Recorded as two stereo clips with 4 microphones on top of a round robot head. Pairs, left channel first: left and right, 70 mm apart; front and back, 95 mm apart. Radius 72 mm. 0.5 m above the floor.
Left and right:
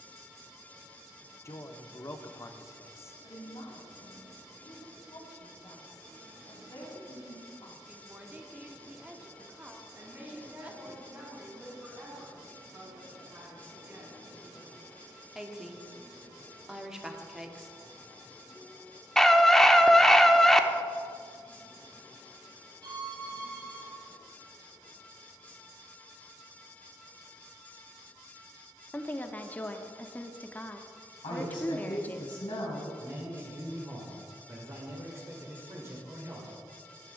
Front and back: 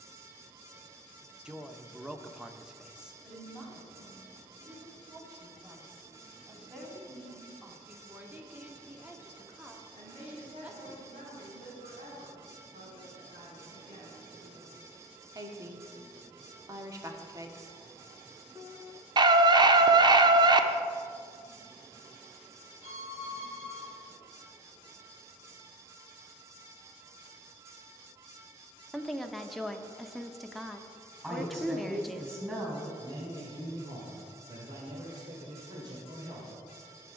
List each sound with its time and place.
1.4 s a man speaking: 100° left, 0.9 m
3.2 s a woman speaking: 125° left, 4 m
7.9 s a woman speaking: 130° right, 1.4 m
9.9 s a woman speaking: 155° right, 4 m
15.3 s a woman speaking: 170° right, 1.2 m
19.2 s a scream: 175° left, 1.0 m
22.8 s a violin: 110° right, 2 m
28.9 s a woman speaking: 95° left, 0.8 m
31.2 s a woman speaking: 105° left, 3.5 m
33.0 s a man speaking: 140° right, 1.9 m